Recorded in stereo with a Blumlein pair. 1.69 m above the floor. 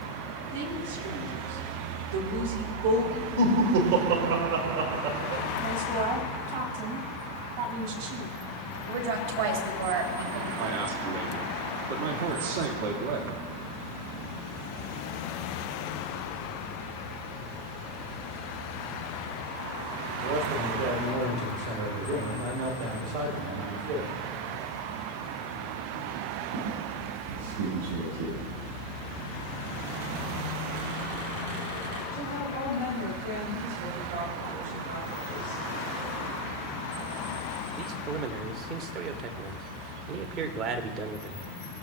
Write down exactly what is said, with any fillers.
Maybe it's strangers. The woozy folk. As well, Captain. That means cheap. We're drunk twice before. I asked you later, but my heart sank like lead. Western was driving more into the center of the room, and I knelt down beside him on my foot. Somehow all men were crammed this way to dark course of contemplation. These preliminaries seem stereotypical, and he appeared glad to be done with it.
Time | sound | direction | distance
0.5 | a woman speaking | 60° right | 2.5 m
3.4 | laughter | 55° right | 2.5 m
5.6 | a woman speaking | 45° right | 3 m
8.9 | a woman speaking | 50° right | 3.5 m
10.6 | a man speaking | 50° right | 1.4 m
20.2 | a man speaking | 55° right | 2.5 m
26.5 | a squeak | 55° right | 5.5 m
32.1 | a woman speaking | 55° right | 3 m
37.8 | a man speaking | 30° right | 1.3 m